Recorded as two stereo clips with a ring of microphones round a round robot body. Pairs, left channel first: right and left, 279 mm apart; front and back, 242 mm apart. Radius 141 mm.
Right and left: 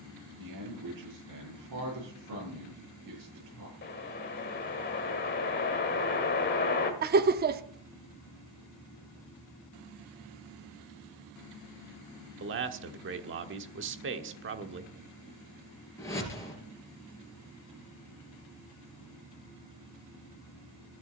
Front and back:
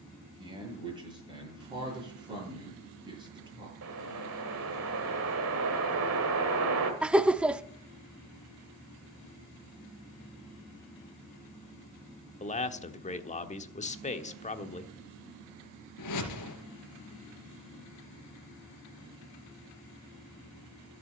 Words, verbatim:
and which is then farthest from you is the top. The last of the great lobbies was space, probably.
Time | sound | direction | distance
0.4 | a man speaking | 110° left | 10 m
3.8 | a whoosh | 145° right | 1.6 m
7.0 | laughter | 95° left | 0.7 m
12.4 | a man speaking | 55° left | 1.2 m
16.0 | a whoosh | 10° right | 3 m